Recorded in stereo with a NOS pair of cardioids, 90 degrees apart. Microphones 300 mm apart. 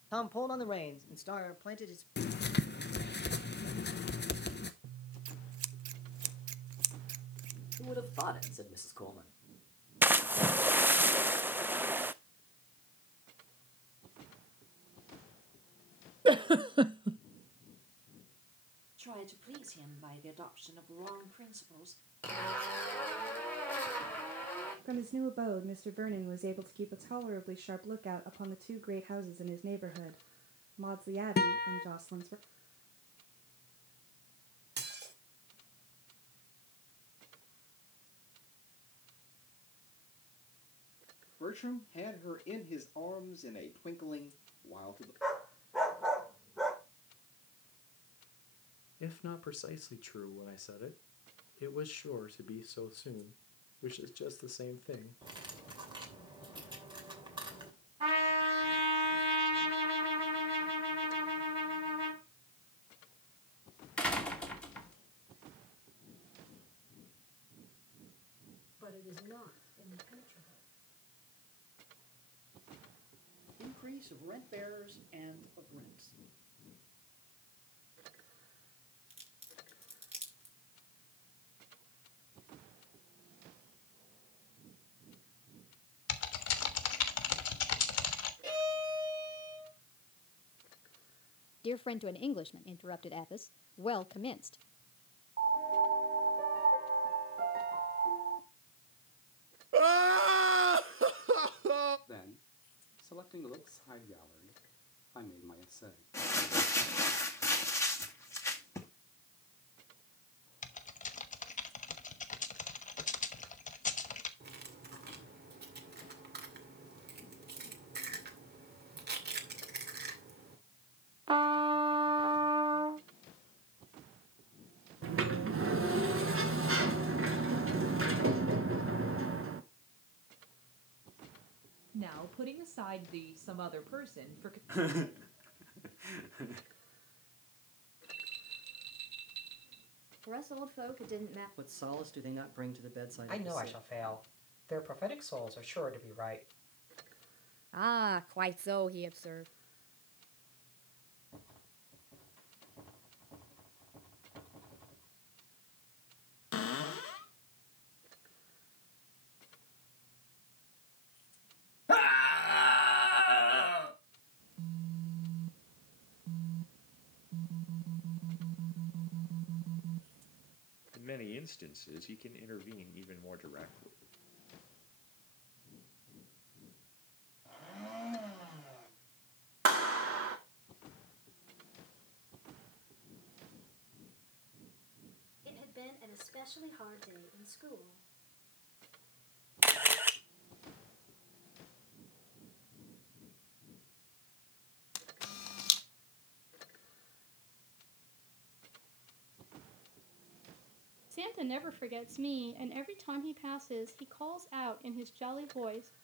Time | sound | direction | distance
0.1 | a man speaking | straight ahead | 1.1 m
2.2 | writing | 35° left | 0.9 m
4.8 | scissors | 55° right | 0.5 m
7.8 | a man speaking | 5° left | 3.5 m
10.0 | a splash | 5° right | 0.5 m
16.2 | a giggle | 15° right | 0.5 m
19.0 | a woman speaking | 20° right | 3 m
22.2 | a zipper | 5° left | 4.5 m
24.9 | a woman speaking | 35° right | 1.2 m
31.4 | a guitar | 35° left | 0.8 m
34.8 | dishes clattering | 35° right | 2 m
41.4 | a man speaking | 20° left | 1.8 m
45.2 | a dog barking | straight ahead | 2.0 m
49.0 | a man speaking | 60° left | 1.4 m
55.2 | cutlery clinking | 15° right | 2.5 m
58.0 | a trumpet | 20° right | 5.5 m
64.0 | a door slam | 5° left | 2.5 m
68.8 | a woman speaking | 10° left | 6 m
73.6 | a man speaking | 30° right | 2.5 m
79.1 | a crack | 20° right | 4.5 m
86.1 | typing on a keyboard | 60° left | 1.4 m
88.4 | a violin | 15° right | 7.5 m
91.6 | a woman speaking | 20° left | 0.5 m
95.4 | a piano | 30° right | 1.1 m
99.7 | crying | 45° right | 0.5 m
102.1 | a man speaking | 15° left | 2.5 m
106.1 | crumpling | 10° left | 2 m
110.6 | typing on a keyboard | 25° left | 1.1 m
114.4 | cutlery clinking | 35° right | 2 m
121.3 | a trumpet | 20° right | 0.5 m
125.0 | a sliding door | 45° right | 1.2 m
131.9 | a woman speaking | 60° right | 1.1 m
134.7 | laughter | 10° right | 2.5 m
138.0 | a rattle | 70° right | 1.6 m
140.3 | a woman speaking | 30° right | 2 m
141.6 | a man speaking | 45° right | 1.8 m
143.3 | a man speaking | straight ahead | 5.5 m
147.7 | a woman speaking | 35° right | 0.5 m
151.3 | a rattle | 5° right | 5.5 m
156.5 | a cupboard door | 50° left | 0.9 m
161.9 | a scream | 35° left | 2 m
164.4 | a phone buzzing | 60° right | 0.7 m
170.9 | a man speaking | 30° left | 1.4 m
177.4 | a blender | straight ahead | 4 m
179.7 | a clap | 50° right | 2.5 m
185.4 | a woman speaking | 15° right | 5.5 m
189.6 | a camera shutter | 10° right | 0.9 m
194.9 | a camera shutter | 65° left | 0.9 m
201.1 | a woman speaking | 20° right | 1.5 m